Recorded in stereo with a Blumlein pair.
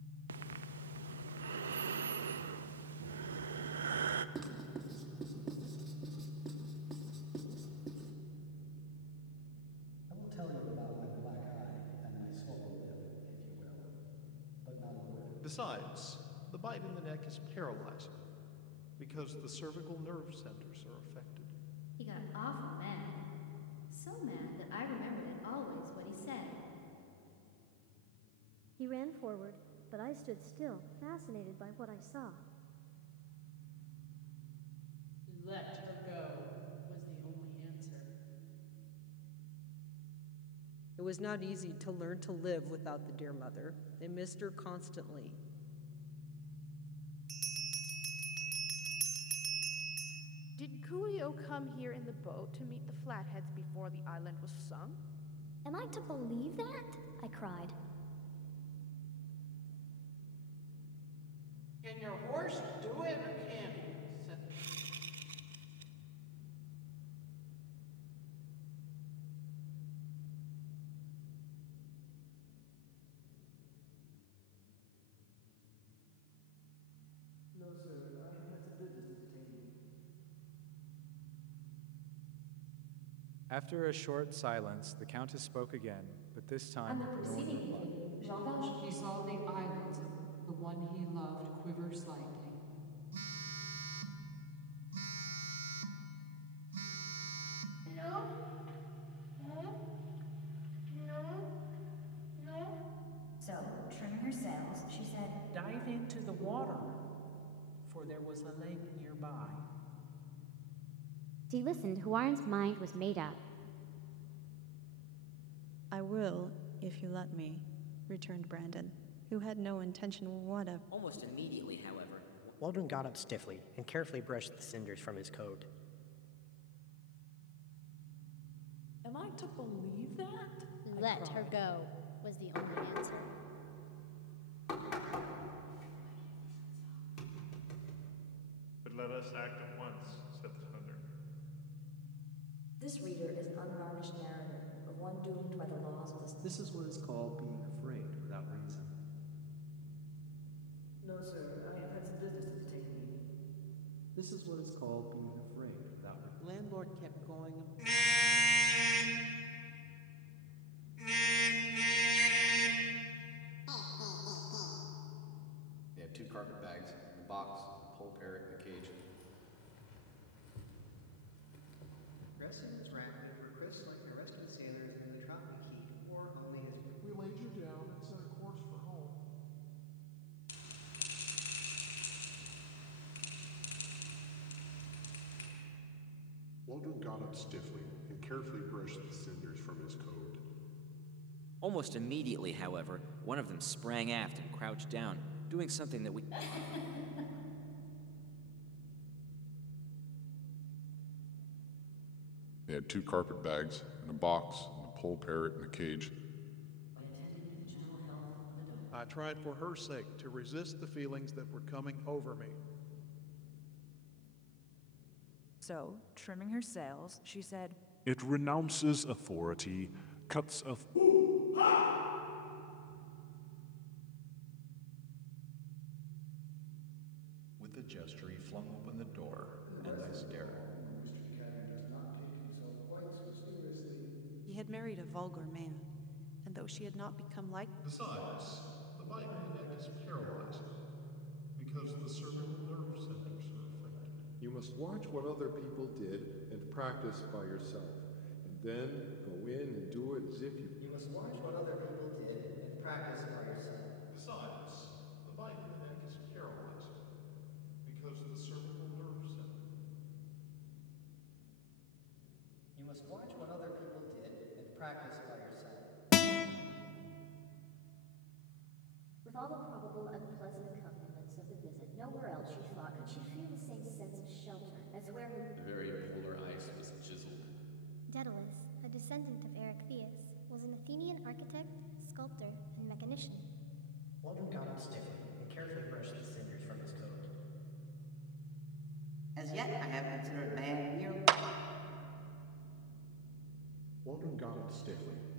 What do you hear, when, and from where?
0.3 s breathing: 65° right, 0.6 m
4.3 s writing: 10° right, 3 m
10.1 s a man speaking: 25° left, 9.5 m
15.4 s a man speaking: 15° left, 2 m
22.0 s a woman speaking: 55° left, 3.5 m
28.8 s a woman speaking: 40° right, 0.5 m
35.3 s a woman speaking: 35° left, 7.5 m
41.0 s a woman speaking: 25° left, 0.9 m
47.3 s a bell: 15° right, 2 m
50.6 s a woman speaking: 20° left, 0.9 m
55.6 s a woman speaking: 5° left, 1.8 m
61.8 s a woman speaking: straight ahead, 6 m
64.5 s a whoosh: 60° right, 0.9 m
77.5 s a man speaking: 50° left, 3 m
83.5 s a man speaking: 45° right, 0.5 m
86.9 s a woman speaking: 20° left, 7.5 m
88.8 s a woman speaking: 15° right, 5 m
93.1 s a phone buzzing: 65° right, 1.0 m
97.9 s a child speaking: 5° left, 3 m
103.4 s a woman speaking: 35° left, 8.5 m
105.5 s a woman speaking: 20° right, 3.5 m
111.5 s a woman speaking: 35° right, 0.5 m
115.9 s a woman speaking: 30° right, 0.5 m
120.9 s a man speaking: 65° left, 1.4 m
122.6 s a man speaking: 30° left, 0.8 m
129.0 s a woman speaking: 40° left, 1.9 m
130.8 s a woman speaking: 60° left, 0.6 m
132.6 s knocking: 30° left, 3.5 m
138.8 s a man speaking: 40° left, 3 m
142.8 s a woman speaking: 30° left, 6.5 m
146.4 s a man speaking: 35° right, 1.7 m
151.0 s a man speaking: 50° left, 6 m
154.2 s a man speaking: 60° right, 1.2 m
156.4 s a woman speaking: 30° right, 1.9 m
157.8 s a car horn: 10° left, 3.5 m
163.7 s laughter: 45° left, 2 m
166.0 s a man speaking: 5° left, 4 m
168.7 s keys jangling: 40° left, 4.5 m
172.4 s a man speaking: 70° left, 2.5 m
177.0 s a woman speaking: 15° left, 2 m
180.5 s a bell: 60° left, 3.5 m
186.7 s a man speaking: 5° right, 4 m
191.6 s a man speaking: 30° right, 0.9 m
196.3 s a giggle: 45° left, 4.5 m
202.7 s a man speaking: 20° left, 0.8 m
206.9 s a man speaking: 65° left, 8 m
208.9 s a man speaking: straight ahead, 1.0 m
215.6 s a woman speaking: 10° left, 0.5 m
218.1 s a man speaking: 5° left, 0.6 m
220.9 s a shout: 65° left, 0.8 m
227.6 s a man speaking: 30° right, 2.5 m
229.7 s a man speaking: 65° left, 6 m
234.5 s a woman speaking: 5° right, 1.0 m
237.8 s a man speaking: 10° right, 8 m
244.4 s a man speaking: 10° left, 1.8 m
250.8 s a man speaking: 60° left, 7 m
254.1 s a man speaking: 50° left, 7 m
262.8 s a man speaking: 25° left, 9.5 m
266.1 s a guitar: 30° left, 1.0 m
269.2 s a woman speaking: 5° right, 5 m
275.6 s a man speaking: 55° left, 3.5 m
278.1 s a woman speaking: 65° right, 0.8 m
284.2 s a man speaking: 45° left, 9.5 m
289.4 s a man speaking: 20° right, 5 m
291.3 s a clap: 35° right, 0.9 m
294.1 s a man speaking: 5° right, 2.5 m